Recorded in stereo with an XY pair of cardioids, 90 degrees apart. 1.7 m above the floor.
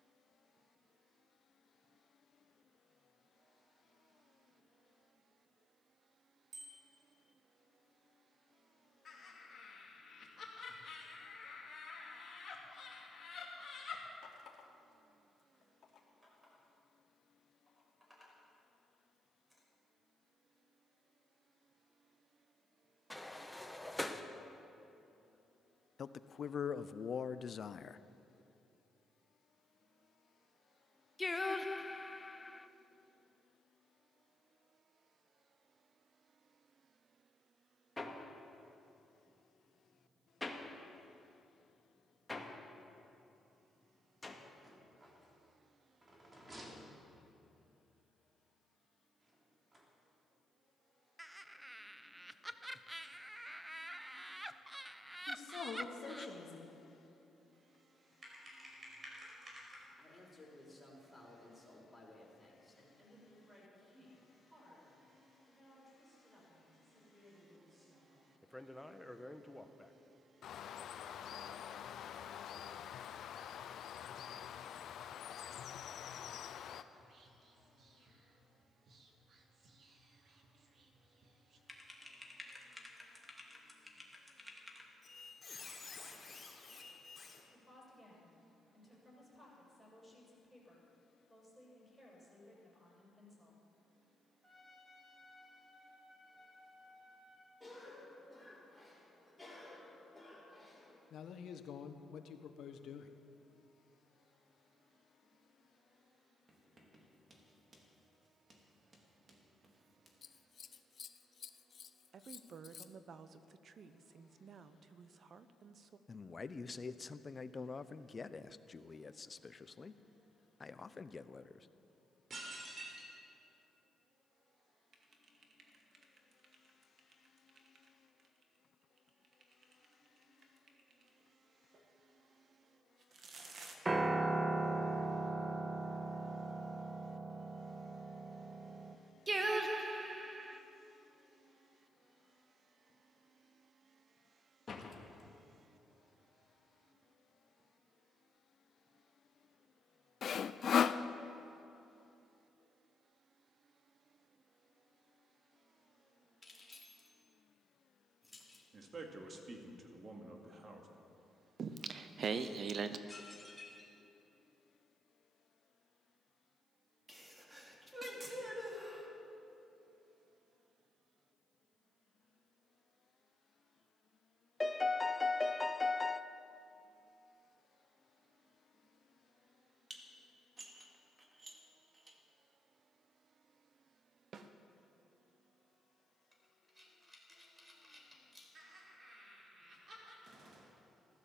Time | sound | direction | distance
6.5 | a bicycle bell | 60° right | 5 m
9.1 | laughter | 35° left | 3 m
14.2 | a running tap | 60° left | 2.5 m
16.2 | a running tap | 15° right | 6 m
23.1 | a sliding door | straight ahead | 1.1 m
26.0 | a man speaking | 50° left | 0.6 m
31.2 | singing | 15° left | 0.8 m
38.0 | hammering | 10° left | 1.9 m
44.6 | a rattle | 30° right | 3 m
51.2 | laughter | 10° right | 1.1 m
55.3 | a woman speaking | 55° left | 2 m
58.2 | typing on a keyboard | 40° right | 5 m
60.0 | a man speaking | 5° left | 5 m
63.0 | a woman speaking | 25° right | 7.5 m
68.4 | a man speaking | straight ahead | 1.1 m
70.4 | a bird | 70° left | 0.7 m
76.9 | whispering | 60° right | 2.5 m
81.7 | typing on a keyboard | 5° right | 2.5 m
85.0 | a squeak | 30° left | 3.5 m
87.5 | a woman speaking | 10° right | 7.5 m
94.4 | a trumpet | 15° right | 3 m
97.6 | a cough | straight ahead | 5.5 m
101.1 | a man speaking | 65° left | 1.3 m
106.5 | writing | 35° right | 3 m
110.2 | scissors | 50° left | 0.7 m
112.1 | a woman speaking | 60° right | 0.8 m
116.1 | a man speaking | 30° left | 0.7 m
122.3 | dishes clattering | 50° right | 3.5 m
124.9 | typing on a keyboard | 55° right | 2 m
131.7 | crumpling | 55° right | 2 m
133.8 | a piano | 25° right | 0.9 m
139.3 | singing | 30° right | 1.3 m
144.7 | a door slam | 40° left | 2 m
150.2 | sawing | 55° left | 0.6 m
156.4 | keys jangling | 5° left | 3 m
158.7 | a man speaking | 50° right | 2.5 m
161.6 | singing | 60° right | 0.7 m
163.1 | dishes clattering | 10° left | 3 m
167.1 | a sneeze | 20° right | 3.5 m
174.6 | a piano | 20° left | 0.6 m
179.9 | dishes clattering | 35° right | 2 m
184.3 | a snare drum | 60° right | 1.0 m
186.3 | breathing | 15° right | 3.5 m
188.6 | laughter | 50° right | 5.5 m
190.2 | a gunshot | 65° right | 2.5 m